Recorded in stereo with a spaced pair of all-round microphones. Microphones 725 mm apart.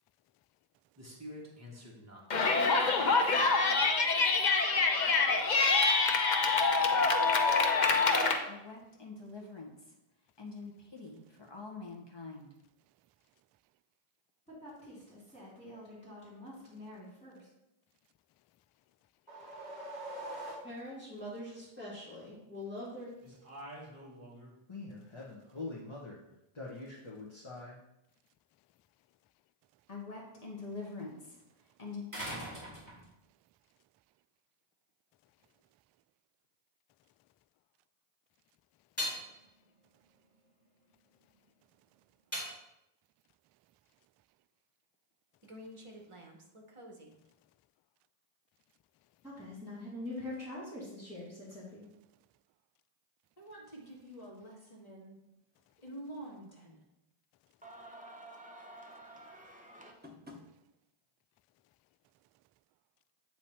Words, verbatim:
The spirit answered not. Hustle, hustle! I wept in deliverance and in pity for all mankind. But Baptista said the elder daughter must marry first. Parents, mothers especially, will love their... His eyes no longer... Queen of Heaven, Holy Mother, Daryushka would sigh. I wept in deliverance and in... The green-shaded lamps look cozy. Papa has not had a new pair of trousers this year, said Sophie. I want to give you a lesson in... in lawn tennis.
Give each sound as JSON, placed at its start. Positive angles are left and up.
{"t": 1.0, "sound": "a man speaking", "side_deg": -20, "distance_m": 1.0}
{"t": 2.3, "sound": "a shout", "side_deg": 85, "distance_m": 0.9}
{"t": 8.5, "sound": "a woman speaking", "side_deg": 35, "distance_m": 1.2}
{"t": 14.5, "sound": "a woman speaking", "side_deg": 5, "distance_m": 2.5}
{"t": 19.3, "sound": "a whoosh", "side_deg": -10, "distance_m": 3.0}
{"t": 20.6, "sound": "a woman speaking", "side_deg": -15, "distance_m": 2.5}
{"t": 23.2, "sound": "a man speaking", "side_deg": -20, "distance_m": 2.0}
{"t": 24.7, "sound": "a man speaking", "side_deg": 45, "distance_m": 1.0}
{"t": 29.9, "sound": "a woman speaking", "side_deg": 60, "distance_m": 1.1}
{"t": 32.1, "sound": "a door slam", "side_deg": -25, "distance_m": 2.5}
{"t": 39.0, "sound": "hammering", "side_deg": 20, "distance_m": 2.0}
{"t": 45.4, "sound": "a woman speaking", "side_deg": -45, "distance_m": 1.1}
{"t": 49.2, "sound": "a woman speaking", "side_deg": -5, "distance_m": 2.0}
{"t": 53.4, "sound": "a woman speaking", "side_deg": 60, "distance_m": 1.7}
{"t": 57.6, "sound": "singing", "side_deg": -10, "distance_m": 0.6}
{"t": 60.0, "sound": "tapping", "side_deg": -15, "distance_m": 0.8}